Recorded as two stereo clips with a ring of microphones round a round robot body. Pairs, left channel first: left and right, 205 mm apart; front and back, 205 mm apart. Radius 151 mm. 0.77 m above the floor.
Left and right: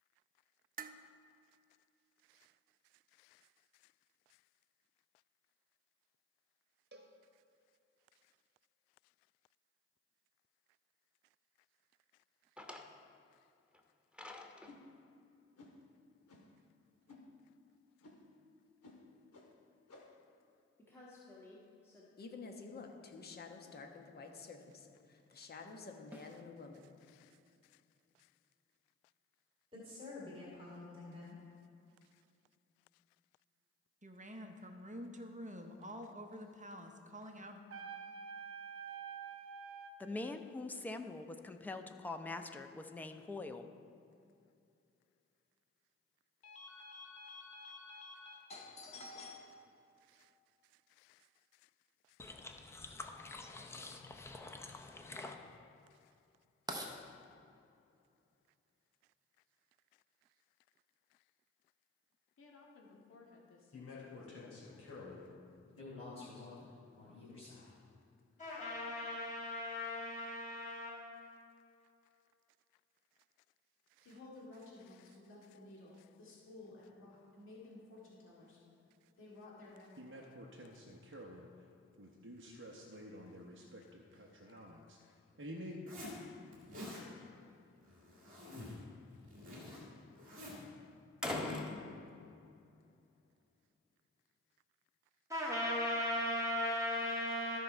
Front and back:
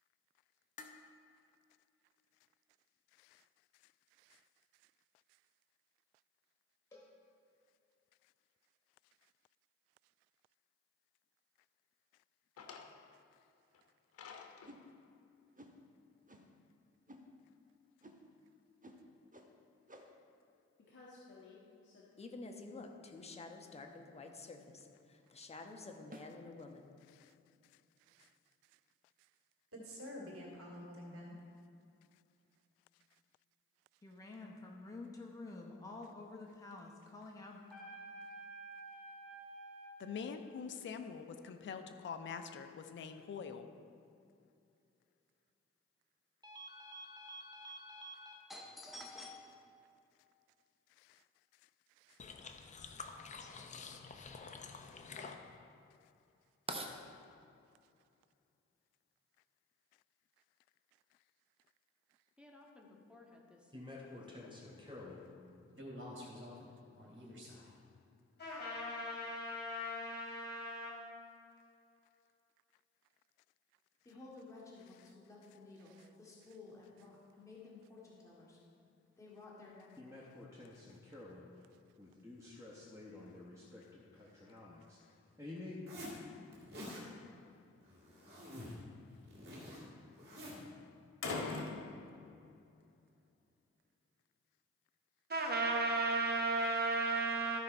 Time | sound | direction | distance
0.8 | dishes clattering | 50° right | 0.5 m
6.9 | a cowbell | 75° right | 1.1 m
12.6 | a drawer | 5° right | 0.8 m
14.7 | a whoosh | 125° left | 0.9 m
20.8 | a woman speaking | 15° left | 1.6 m
22.2 | a woman speaking | 55° left | 1.2 m
26.1 | a snare drum | 170° right | 0.6 m
29.7 | a woman speaking | 160° right | 1.9 m
34.0 | a woman speaking | 65° right | 0.7 m
37.7 | a trumpet | 90° right | 0.6 m
40.0 | a woman speaking | 10° left | 0.7 m
46.4 | a ringtone | 110° left | 1.5 m
48.5 | a doorbell | 90° left | 1.1 m
52.2 | chewing | 20° left | 0.8 m
56.7 | writing | 145° right | 0.6 m
62.4 | a woman speaking | 95° left | 1.6 m
63.7 | a man speaking | 115° left | 3 m
65.8 | a man speaking | 160° left | 3 m
68.4 | a trumpet | 35° left | 3.5 m
74.0 | a woman speaking | 75° left | 2 m
80.0 | a man speaking | 105° right | 0.7 m
85.9 | a zipper | 140° right | 1.9 m
91.2 | a door slam | 5° right | 1.7 m
95.3 | a trumpet | 165° right | 0.9 m